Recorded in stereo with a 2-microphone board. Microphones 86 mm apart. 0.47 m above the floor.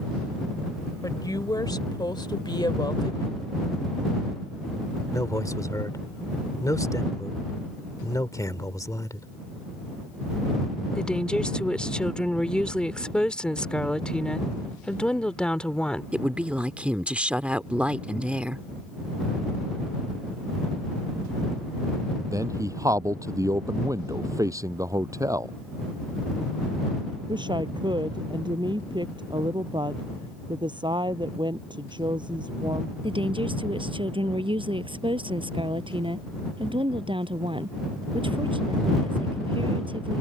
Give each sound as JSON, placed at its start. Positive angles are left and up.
{"t": 1.0, "sound": "a woman speaking", "side_deg": 45}
{"t": 5.1, "sound": "a man speaking", "side_deg": 40}
{"t": 10.9, "sound": "a woman speaking", "side_deg": 10}
{"t": 16.1, "sound": "a woman speaking", "side_deg": -15}
{"t": 22.3, "sound": "a man speaking", "side_deg": -40}
{"t": 27.3, "sound": "a woman speaking", "side_deg": -60}
{"t": 33.0, "sound": "a woman speaking", "side_deg": -80}